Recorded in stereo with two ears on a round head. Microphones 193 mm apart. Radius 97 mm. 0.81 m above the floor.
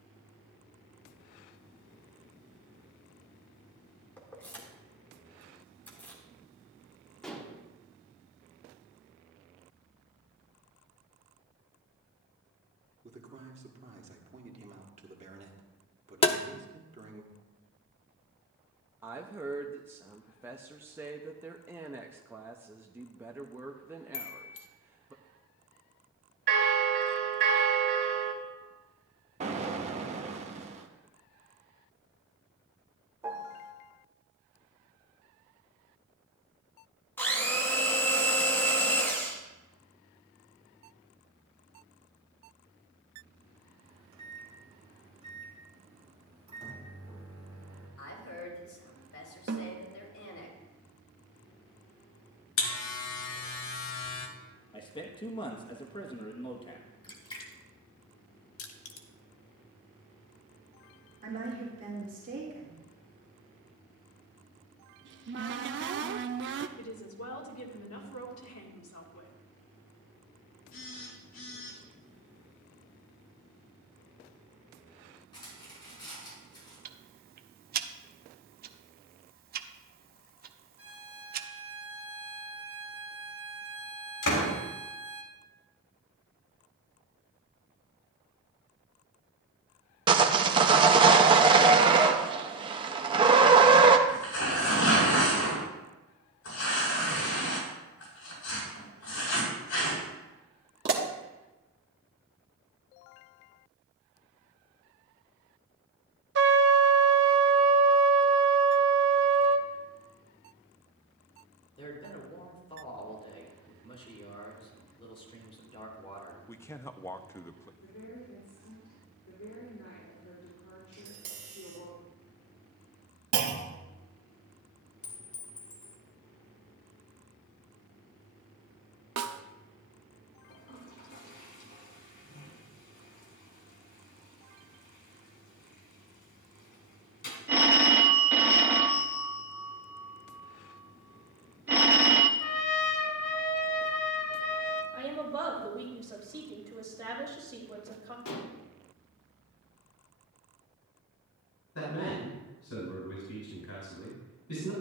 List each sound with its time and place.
4.2 s keys jangling: 10° left (ahead or behind), 1.6 m
7.2 s dishes clattering: 5° left (ahead or behind), 1.3 m
13.0 s a man speaking: 30° right (ahead or behind), 1.4 m
16.2 s tapping: 25° left (ahead or behind), 0.6 m
19.0 s a woman speaking: 10° right (ahead or behind), 0.6 m
24.1 s a chime: 65° left (ahead or behind), 0.8 m
26.5 s a bell: 55° right (ahead or behind), 2.5 m
29.4 s an explosion: 30° right (ahead or behind), 0.9 m
33.2 s a piano: 15° right (ahead or behind), 0.9 m
37.2 s a blender: 10° left (ahead or behind), 1.4 m
43.8 s a microwave: 30° right (ahead or behind), 2.5 m
48.0 s a woman speaking: 75° left (ahead or behind), 4 m
49.5 s a snare drum: 50° right (ahead or behind), 1.2 m
52.6 s a buzzer: 65° left (ahead or behind), 1.4 m
54.7 s a man speaking: 20° left (ahead or behind), 1.2 m
57.0 s a splash: 25° left (ahead or behind), 1.3 m
58.6 s crushing: 65° left (ahead or behind), 1.1 m
61.2 s a woman speaking: 40° right (ahead or behind), 2.5 m
65.0 s a cupboard door: 55° right (ahead or behind), 0.7 m
66.8 s a woman speaking: 70° left (ahead or behind), 2 m
70.7 s a phone buzzing: 65° left (ahead or behind), 2.5 m
75.3 s cutlery clinking: 20° left (ahead or behind), 6 m
76.8 s ticking: 45° right (ahead or behind), 0.6 m
80.8 s a violin: 10° right (ahead or behind), 3.5 m
84.2 s a door slam: 80° left, 3.5 m
90.1 s sawing: 25° right (ahead or behind), 0.7 m
94.1 s tearing paper: 75° left (ahead or behind), 5.5 m
100.8 s a pop: 50° right (ahead or behind), 1.5 m
106.3 s a trumpet: 55° right (ahead or behind), 0.8 m
111.8 s a man speaking: 25° left (ahead or behind), 3 m
116.5 s a man speaking: 10° left (ahead or behind), 0.5 m
117.8 s a woman speaking: 75° left (ahead or behind), 3.5 m
120.9 s tapping: 50° right (ahead or behind), 2.5 m
123.3 s a clunk: 70° right (ahead or behind), 1.5 m
125.0 s a clink: 35° left (ahead or behind), 1.5 m
129.2 s a snare drum: 75° right (ahead or behind), 0.8 m
130.5 s a toilet flushing: 50° left (ahead or behind), 2.5 m
137.5 s a phone ringing: 10° right (ahead or behind), 0.5 m
142.4 s a trumpet: 60° left (ahead or behind), 1.6 m
144.9 s a woman speaking: 20° right (ahead or behind), 4.5 m
148.2 s dishes clattering: 85° left, 0.9 m
151.8 s a man speaking: 75° left (ahead or behind), 4 m